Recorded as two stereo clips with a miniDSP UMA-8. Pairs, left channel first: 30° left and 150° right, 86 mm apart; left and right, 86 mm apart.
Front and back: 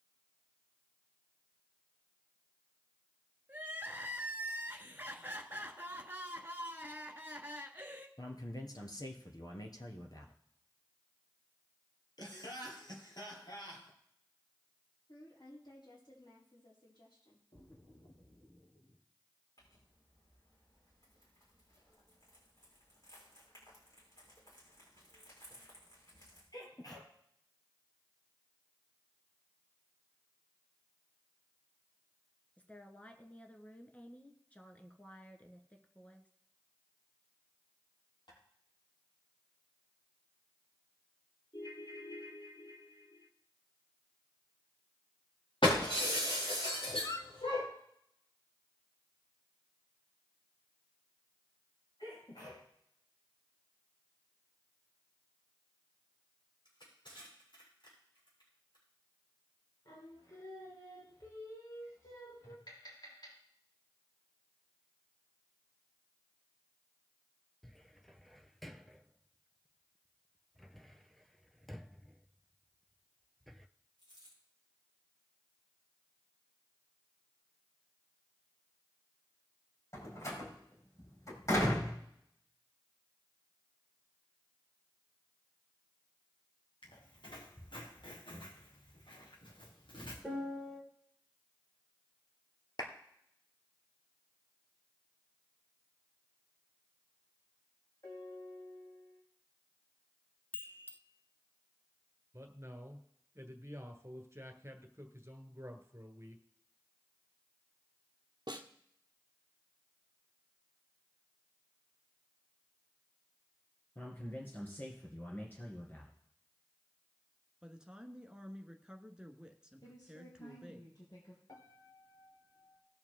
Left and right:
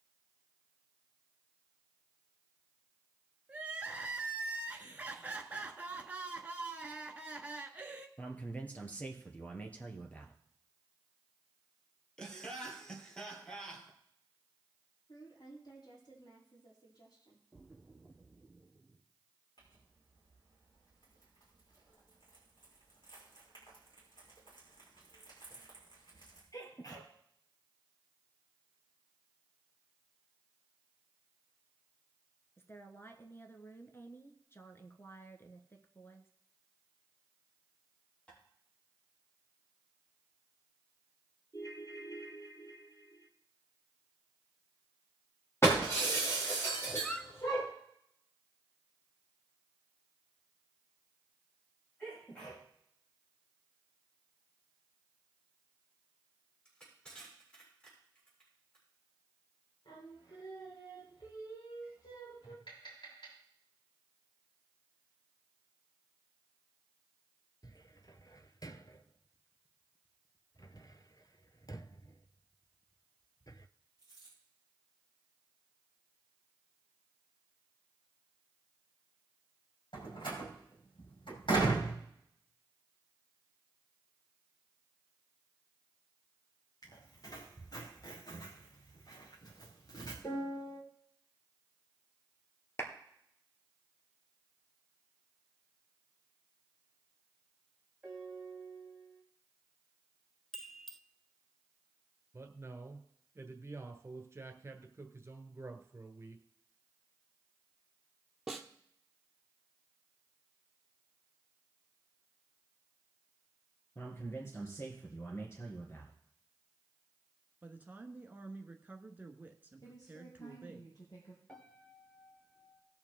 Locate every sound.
3.5 s crying: 130° right, 1.1 m
8.2 s a man speaking: 25° left, 1.8 m
12.2 s laughter: 10° left, 2.5 m
15.1 s a woman speaking: 55° left, 5.5 m
17.5 s a splash: 5° left, 2.5 m
19.6 s crumpling: 65° left, 5.5 m
26.5 s a sneeze: 55° left, 2 m
32.6 s a woman speaking: 85° left, 1.2 m
38.3 s tapping: 15° left, 4.5 m
41.5 s a ringtone: 50° left, 1.2 m
45.6 s breaking glass: 30° left, 5.5 m
47.0 s a squeak: 15° left, 0.5 m
52.0 s a sneeze: 25° left, 5.5 m
56.6 s crushing: 15° left, 7 m
59.9 s singing: 65° left, 5.5 m
62.7 s tapping: 60° left, 5.5 m
67.6 s a cupboard door: 120° left, 0.6 m
74.0 s a dropped coin: 45° left, 7.5 m
79.9 s a door slam: 75° left, 4.5 m
86.8 s a squeak: 50° left, 3.5 m
90.2 s a piano: 120° left, 2.5 m
92.8 s a clap: 40° left, 1.9 m
98.0 s a piano: 15° right, 2.5 m
100.5 s a chime: 10° left, 0.7 m
102.3 s a man speaking: 120° right, 1.4 m
108.5 s a snare drum: 175° right, 1.1 m
114.0 s a man speaking: 70° left, 2 m
117.6 s a woman speaking: 85° right, 1.1 m
119.8 s a woman speaking: 60° left, 3.5 m
121.5 s a piano: 15° left, 2 m